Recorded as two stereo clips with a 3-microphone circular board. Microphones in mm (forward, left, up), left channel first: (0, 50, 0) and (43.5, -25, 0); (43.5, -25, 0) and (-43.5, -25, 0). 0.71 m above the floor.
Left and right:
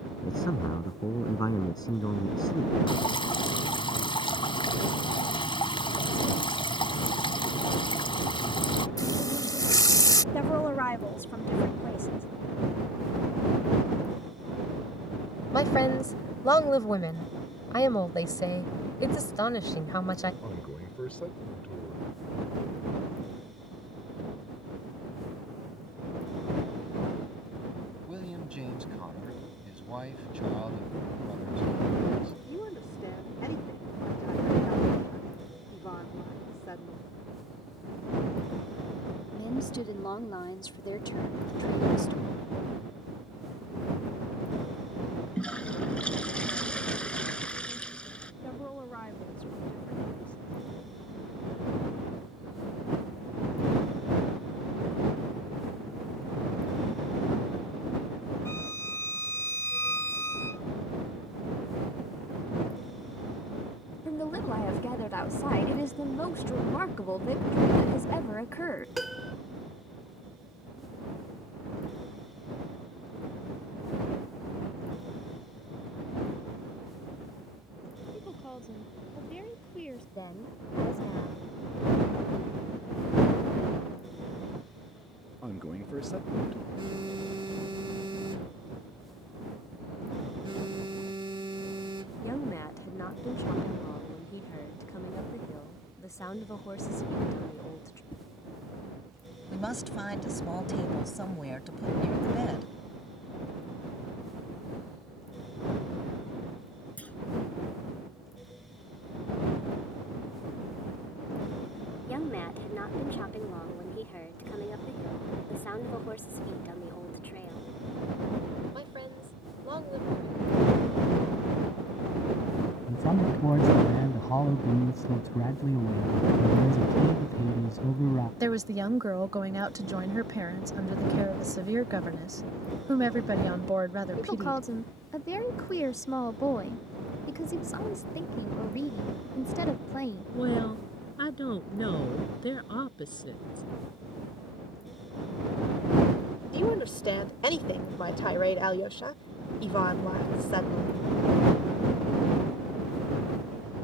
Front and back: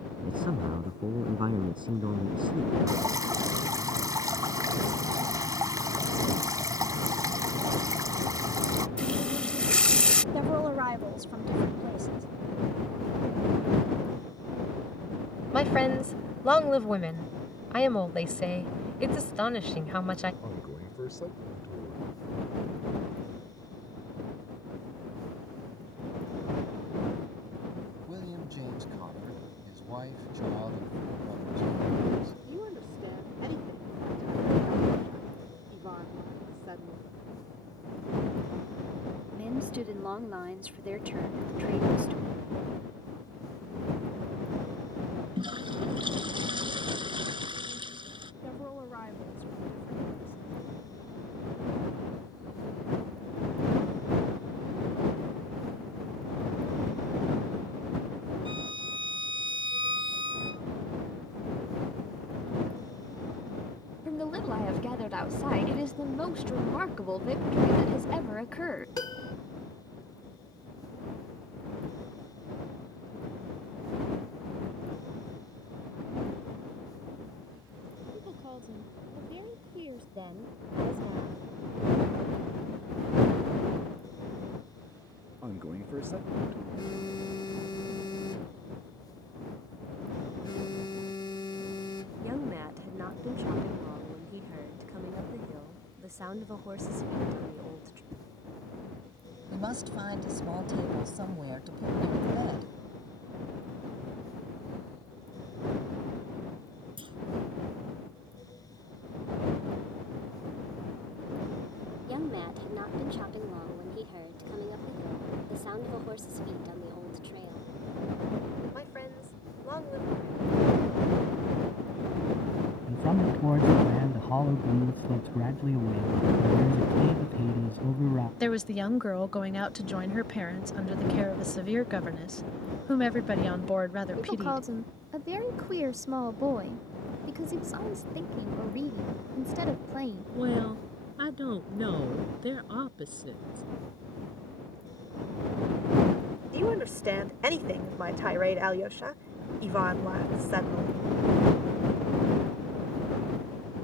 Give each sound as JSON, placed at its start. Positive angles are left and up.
{"t": 0.2, "sound": "a man speaking", "azimuth_deg": 160}
{"t": 2.9, "sound": "dripping", "azimuth_deg": 130}
{"t": 9.0, "sound": "a running tap", "azimuth_deg": 80}
{"t": 10.3, "sound": "a woman speaking", "azimuth_deg": 175}
{"t": 15.5, "sound": "a woman speaking", "azimuth_deg": 80}
{"t": 20.4, "sound": "a man speaking", "azimuth_deg": 45}
{"t": 28.1, "sound": "a man speaking", "azimuth_deg": -135}
{"t": 32.5, "sound": "a woman speaking", "azimuth_deg": 165}
{"t": 39.4, "sound": "a woman speaking", "azimuth_deg": 110}
{"t": 45.4, "sound": "a toilet flushing", "azimuth_deg": -160}
{"t": 48.4, "sound": "a woman speaking", "azimuth_deg": 55}
{"t": 58.5, "sound": "a violin", "azimuth_deg": 180}
{"t": 64.0, "sound": "a woman speaking", "azimuth_deg": 75}
{"t": 69.0, "sound": "a piano", "azimuth_deg": 30}
{"t": 78.1, "sound": "a woman speaking", "azimuth_deg": -160}
{"t": 80.2, "sound": "a woman speaking", "azimuth_deg": 160}
{"t": 85.4, "sound": "a man speaking", "azimuth_deg": -145}
{"t": 86.8, "sound": "a phone buzzing", "azimuth_deg": -35}
{"t": 92.2, "sound": "a woman speaking", "azimuth_deg": 145}
{"t": 98.1, "sound": "a whoosh", "azimuth_deg": 130}
{"t": 99.5, "sound": "a woman speaking", "azimuth_deg": -150}
{"t": 107.0, "sound": "a clunk", "azimuth_deg": -165}
{"t": 112.1, "sound": "a woman speaking", "azimuth_deg": -175}
{"t": 118.7, "sound": "a woman speaking", "azimuth_deg": -55}
{"t": 122.9, "sound": "a man speaking", "azimuth_deg": 70}
{"t": 128.4, "sound": "a woman speaking", "azimuth_deg": -80}
{"t": 134.2, "sound": "a woman speaking", "azimuth_deg": 150}
{"t": 140.3, "sound": "a woman speaking", "azimuth_deg": 150}
{"t": 146.5, "sound": "a woman speaking", "azimuth_deg": 120}